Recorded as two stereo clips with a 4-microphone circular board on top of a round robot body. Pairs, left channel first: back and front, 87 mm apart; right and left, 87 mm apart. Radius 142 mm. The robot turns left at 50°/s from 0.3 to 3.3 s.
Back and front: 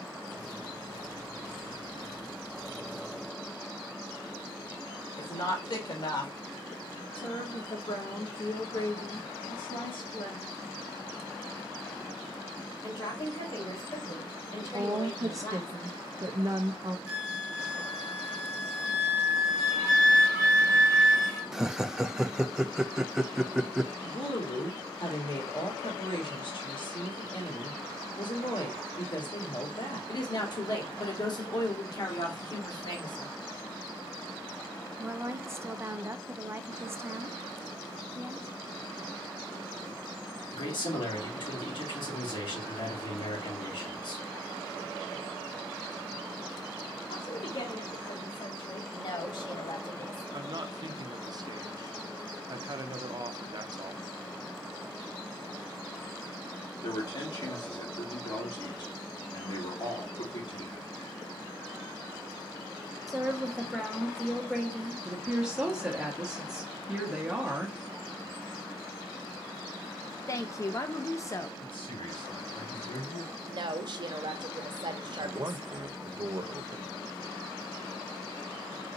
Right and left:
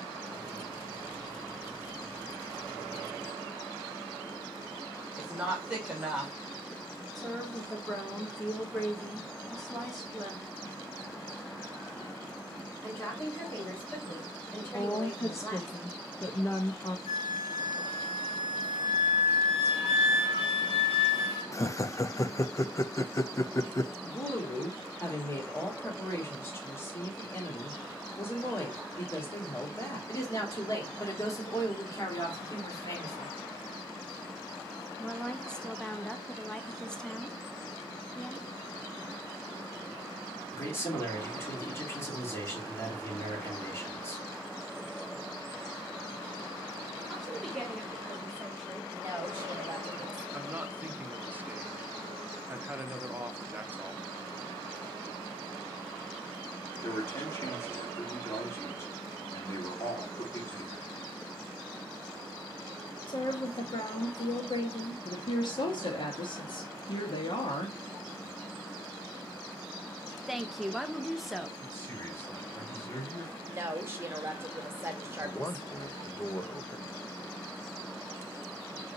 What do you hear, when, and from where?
5.2 s a woman speaking: 170° left, 2 m
7.2 s a woman speaking: straight behind, 2 m
12.8 s a woman speaking: 150° right, 2 m
14.7 s a woman speaking: 40° right, 0.7 m
17.1 s a flute: 130° right, 1.5 m
21.5 s laughter: 80° right, 0.6 m
24.0 s a woman speaking: 155° right, 1.9 m
30.1 s a woman speaking: 140° right, 1.8 m
35.0 s a woman speaking: 15° right, 0.7 m
40.5 s a man speaking: 155° right, 2.5 m
47.1 s a woman speaking: straight behind, 1.9 m
48.9 s a woman speaking: 155° left, 1.8 m
50.3 s a man speaking: 25° left, 0.8 m
56.8 s a man speaking: 155° right, 2.5 m
63.1 s a woman speaking: 95° right, 1.6 m
65.0 s a woman speaking: 80° right, 1.3 m
70.3 s a woman speaking: 175° left, 0.6 m
71.6 s a man speaking: 155° right, 2.5 m
73.4 s a woman speaking: 30° left, 1.1 m
75.2 s a man speaking: 35° right, 0.6 m